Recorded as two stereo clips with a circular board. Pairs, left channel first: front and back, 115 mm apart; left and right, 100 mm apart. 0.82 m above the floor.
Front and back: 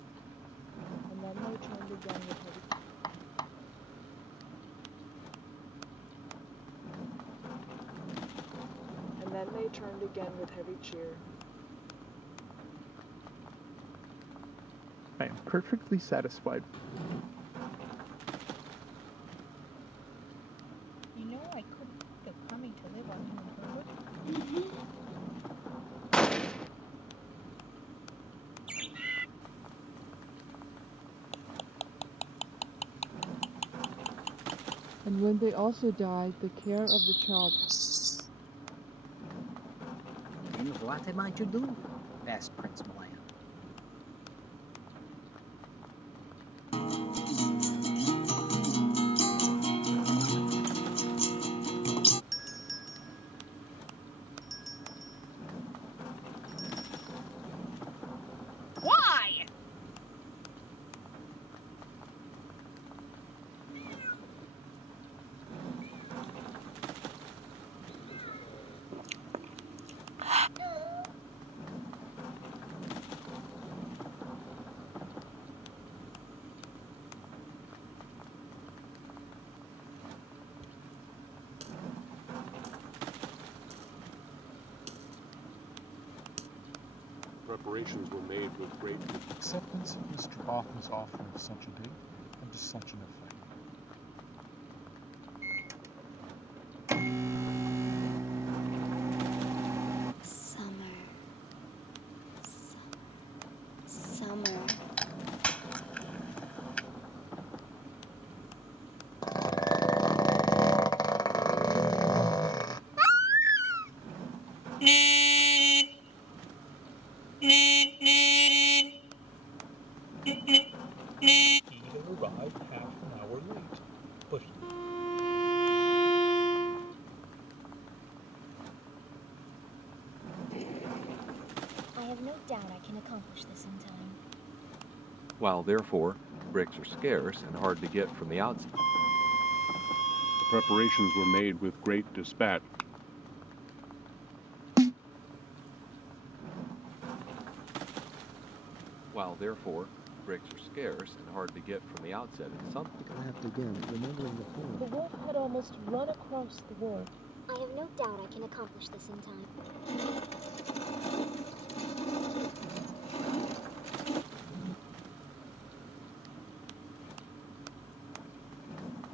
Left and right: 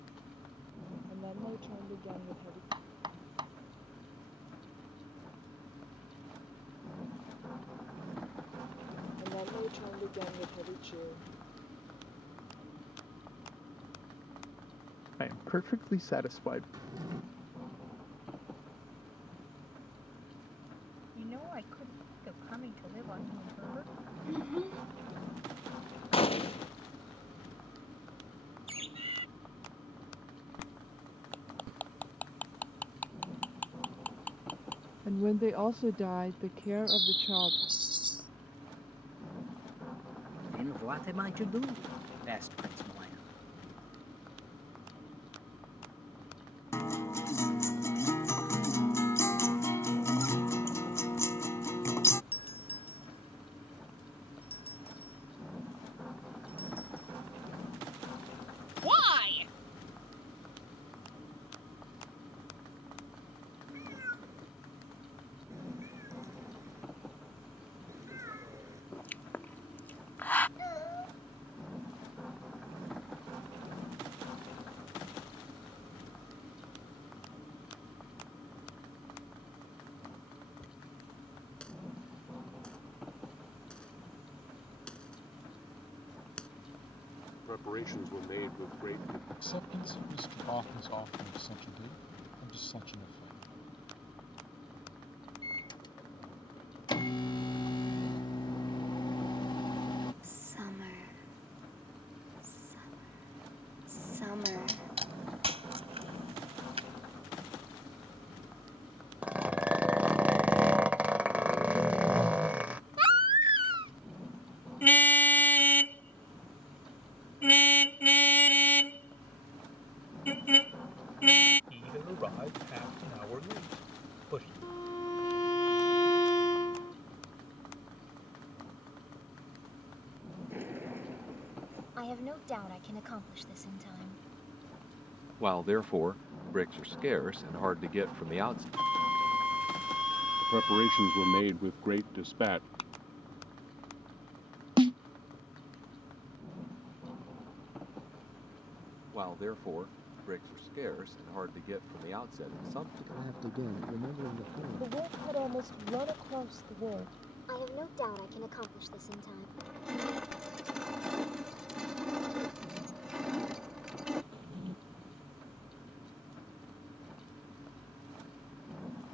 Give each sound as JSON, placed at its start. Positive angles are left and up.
{"t": 1.1, "sound": "a woman speaking", "azimuth_deg": -50}
{"t": 2.7, "sound": "knocking", "azimuth_deg": -50}
{"t": 9.2, "sound": "a woman speaking", "azimuth_deg": 80}
{"t": 15.2, "sound": "a man speaking", "azimuth_deg": 125}
{"t": 16.7, "sound": "a drawer", "azimuth_deg": -40}
{"t": 21.1, "sound": "a woman speaking", "azimuth_deg": -20}
{"t": 24.2, "sound": "a child speaking", "azimuth_deg": -15}
{"t": 26.1, "sound": "a gunshot", "azimuth_deg": 85}
{"t": 28.7, "sound": "a bird", "azimuth_deg": -100}
{"t": 31.3, "sound": "cutlery clinking", "azimuth_deg": 15}
{"t": 35.0, "sound": "a woman speaking", "azimuth_deg": -160}
{"t": 36.6, "sound": "a bird", "azimuth_deg": -120}
{"t": 40.5, "sound": "a man speaking", "azimuth_deg": -40}
{"t": 46.7, "sound": "a guitar", "azimuth_deg": 30}
{"t": 52.3, "sound": "a doorbell", "azimuth_deg": 90}
{"t": 58.8, "sound": "a shout", "azimuth_deg": -65}
{"t": 63.7, "sound": "a cat meowing", "azimuth_deg": -30}
{"t": 68.9, "sound": "a pop", "azimuth_deg": 160}
{"t": 70.6, "sound": "a child speaking", "azimuth_deg": 145}
{"t": 80.6, "sound": "a dropped coin", "azimuth_deg": 170}
{"t": 87.4, "sound": "a man speaking", "azimuth_deg": 135}
{"t": 89.3, "sound": "a man speaking", "azimuth_deg": 65}
{"t": 95.4, "sound": "a microwave", "azimuth_deg": 120}
{"t": 100.2, "sound": "whispering", "azimuth_deg": -25}
{"t": 104.5, "sound": "a pop", "azimuth_deg": -80}
{"t": 109.2, "sound": "a zipper", "azimuth_deg": -25}
{"t": 113.0, "sound": "a baby crying", "azimuth_deg": -120}
{"t": 114.8, "sound": "a car horn", "azimuth_deg": 20}
{"t": 121.7, "sound": "a man speaking", "azimuth_deg": -175}
{"t": 124.6, "sound": "a violin", "azimuth_deg": 45}
{"t": 130.5, "sound": "a sliding door", "azimuth_deg": -20}
{"t": 132.0, "sound": "a woman speaking", "azimuth_deg": -175}
{"t": 135.4, "sound": "a man speaking", "azimuth_deg": -145}
{"t": 138.8, "sound": "a flute", "azimuth_deg": -10}
{"t": 140.4, "sound": "a man speaking", "azimuth_deg": -75}
{"t": 142.8, "sound": "crushing", "azimuth_deg": 80}
{"t": 144.8, "sound": "a snare drum", "azimuth_deg": -120}
{"t": 149.1, "sound": "a man speaking", "azimuth_deg": -110}
{"t": 153.0, "sound": "a man speaking", "azimuth_deg": -55}
{"t": 154.8, "sound": "a woman speaking", "azimuth_deg": -135}
{"t": 157.5, "sound": "a woman speaking", "azimuth_deg": 135}
{"t": 159.6, "sound": "crushing", "azimuth_deg": -5}
{"t": 164.3, "sound": "a drawer", "azimuth_deg": -55}